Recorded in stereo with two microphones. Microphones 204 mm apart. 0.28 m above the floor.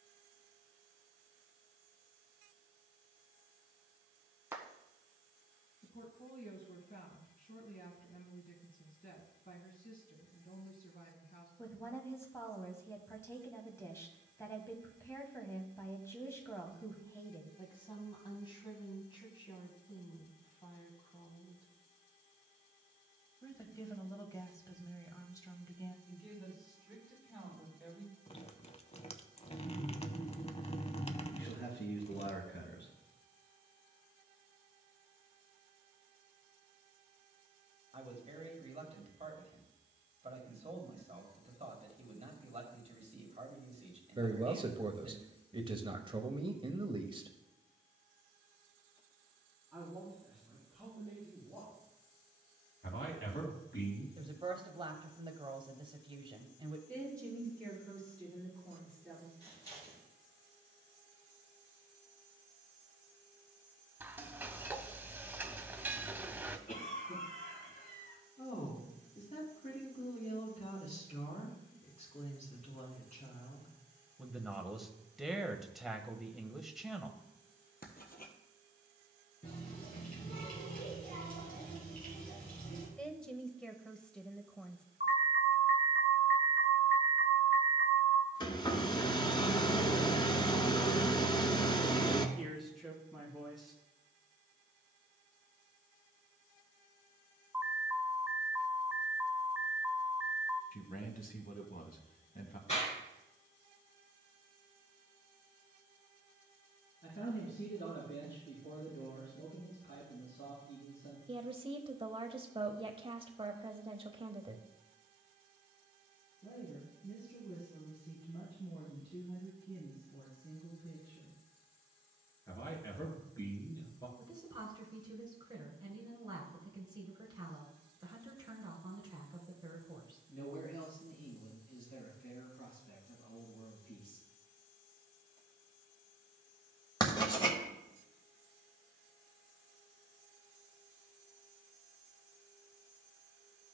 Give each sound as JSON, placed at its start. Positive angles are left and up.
{"t": 4.5, "sound": "a clap", "side_deg": -10, "distance_m": 1.6}
{"t": 5.8, "sound": "a woman speaking", "side_deg": 45, "distance_m": 3.0}
{"t": 11.6, "sound": "a woman speaking", "side_deg": 15, "distance_m": 1.6}
{"t": 17.6, "sound": "a woman speaking", "side_deg": 25, "distance_m": 2.5}
{"t": 23.4, "sound": "a woman speaking", "side_deg": 15, "distance_m": 1.4}
{"t": 26.1, "sound": "a woman speaking", "side_deg": 0, "distance_m": 5.0}
{"t": 28.3, "sound": "dripping", "side_deg": 30, "distance_m": 0.6}
{"t": 31.3, "sound": "a man speaking", "side_deg": 60, "distance_m": 3.0}
{"t": 37.9, "sound": "a man speaking", "side_deg": -35, "distance_m": 1.8}
{"t": 44.2, "sound": "a man speaking", "side_deg": -25, "distance_m": 1.0}
{"t": 49.7, "sound": "a man speaking", "side_deg": 0, "distance_m": 4.0}
{"t": 52.8, "sound": "a man speaking", "side_deg": 55, "distance_m": 2.5}
{"t": 54.2, "sound": "a woman speaking", "side_deg": -25, "distance_m": 1.2}
{"t": 56.9, "sound": "a woman speaking", "side_deg": 5, "distance_m": 5.5}
{"t": 59.4, "sound": "scissors", "side_deg": 20, "distance_m": 5.0}
{"t": 64.0, "sound": "frying", "side_deg": -10, "distance_m": 0.8}
{"t": 66.7, "sound": "a cough", "side_deg": 40, "distance_m": 4.0}
{"t": 68.4, "sound": "a woman speaking", "side_deg": 35, "distance_m": 5.5}
{"t": 74.2, "sound": "a man speaking", "side_deg": 0, "distance_m": 1.0}
{"t": 77.8, "sound": "writing", "side_deg": 50, "distance_m": 1.2}
{"t": 79.4, "sound": "a running tap", "side_deg": 45, "distance_m": 4.5}
{"t": 83.0, "sound": "a woman speaking", "side_deg": 5, "distance_m": 0.9}
{"t": 85.0, "sound": "an alarm", "side_deg": 70, "distance_m": 3.5}
{"t": 88.4, "sound": "a hair dryer", "side_deg": 25, "distance_m": 0.7}
{"t": 92.4, "sound": "a man speaking", "side_deg": 0, "distance_m": 3.5}
{"t": 97.5, "sound": "an alarm", "side_deg": -10, "distance_m": 1.0}
{"t": 100.7, "sound": "a man speaking", "side_deg": 45, "distance_m": 1.6}
{"t": 102.7, "sound": "a clap", "side_deg": 30, "distance_m": 3.5}
{"t": 107.0, "sound": "a man speaking", "side_deg": 50, "distance_m": 4.5}
{"t": 111.3, "sound": "a woman speaking", "side_deg": -25, "distance_m": 0.9}
{"t": 116.4, "sound": "a woman speaking", "side_deg": 25, "distance_m": 3.0}
{"t": 122.5, "sound": "a man speaking", "side_deg": 15, "distance_m": 4.0}
{"t": 124.2, "sound": "a woman speaking", "side_deg": -20, "distance_m": 3.0}
{"t": 130.3, "sound": "a man speaking", "side_deg": 45, "distance_m": 5.0}
{"t": 137.0, "sound": "writing", "side_deg": 20, "distance_m": 1.4}